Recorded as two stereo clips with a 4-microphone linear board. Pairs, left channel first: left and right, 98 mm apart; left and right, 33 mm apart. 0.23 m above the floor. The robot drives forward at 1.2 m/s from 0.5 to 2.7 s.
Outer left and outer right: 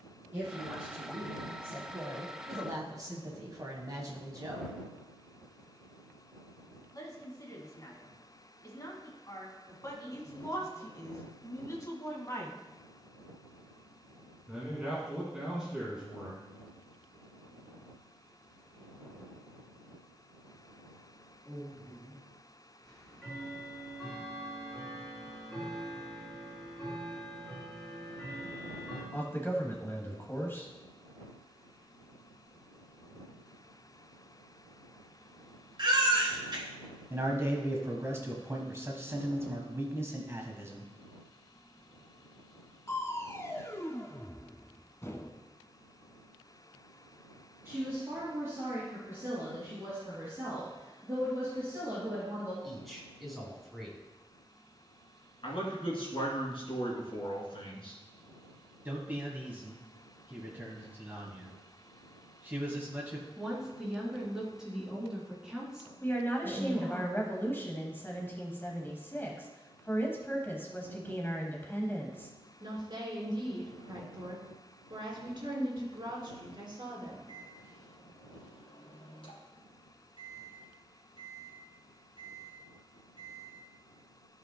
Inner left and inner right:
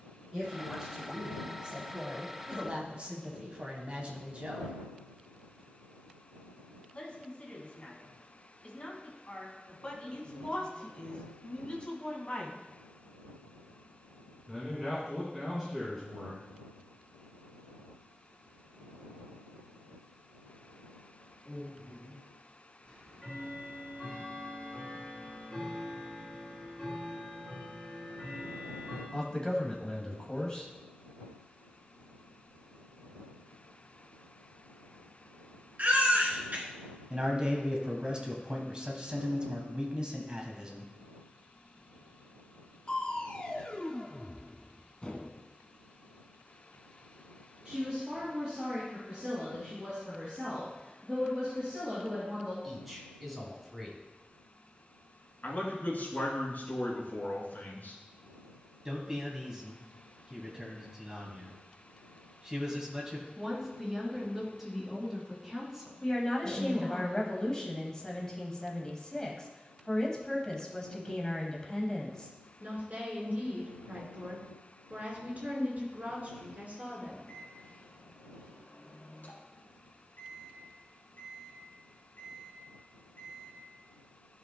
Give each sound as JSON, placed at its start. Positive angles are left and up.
{"t": 0.3, "sound": "a woman speaking", "side_deg": -20, "distance_m": 3.0}
{"t": 6.9, "sound": "a man speaking", "side_deg": 40, "distance_m": 2.0}
{"t": 9.8, "sound": "a woman speaking", "side_deg": 35, "distance_m": 1.7}
{"t": 14.5, "sound": "a man speaking", "side_deg": -5, "distance_m": 2.0}
{"t": 21.4, "sound": "a man speaking", "side_deg": 15, "distance_m": 4.0}
{"t": 22.8, "sound": "ticking", "side_deg": 5, "distance_m": 4.0}
{"t": 29.1, "sound": "a man speaking", "side_deg": 25, "distance_m": 1.6}
{"t": 35.8, "sound": "a baby crying", "side_deg": -50, "distance_m": 1.6}
{"t": 37.1, "sound": "a man speaking", "side_deg": -25, "distance_m": 1.2}
{"t": 42.9, "sound": "crushing", "side_deg": 30, "distance_m": 0.9}
{"t": 47.6, "sound": "a woman speaking", "side_deg": -25, "distance_m": 3.5}
{"t": 52.6, "sound": "a man speaking", "side_deg": 0, "distance_m": 2.5}
{"t": 55.4, "sound": "a man speaking", "side_deg": 65, "distance_m": 2.5}
{"t": 58.9, "sound": "a man speaking", "side_deg": -20, "distance_m": 1.7}
{"t": 63.4, "sound": "a woman speaking", "side_deg": -5, "distance_m": 3.0}
{"t": 66.0, "sound": "a woman speaking", "side_deg": 20, "distance_m": 1.5}
{"t": 72.6, "sound": "a woman speaking", "side_deg": -50, "distance_m": 3.0}
{"t": 77.3, "sound": "a microwave", "side_deg": 70, "distance_m": 2.0}